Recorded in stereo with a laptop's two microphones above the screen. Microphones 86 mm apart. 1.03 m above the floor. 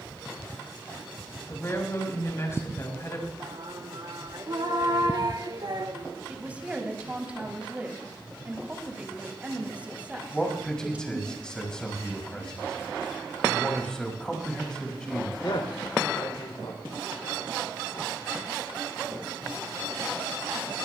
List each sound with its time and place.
1.5 s a woman speaking: 30° left (ahead or behind), 8 m
3.4 s singing: 60° right (ahead or behind), 1.6 m
6.3 s a woman speaking: 15° right (ahead or behind), 6.5 m
10.3 s a man speaking: 10° left (ahead or behind), 6 m
15.4 s a man speaking: 70° left (ahead or behind), 3.5 m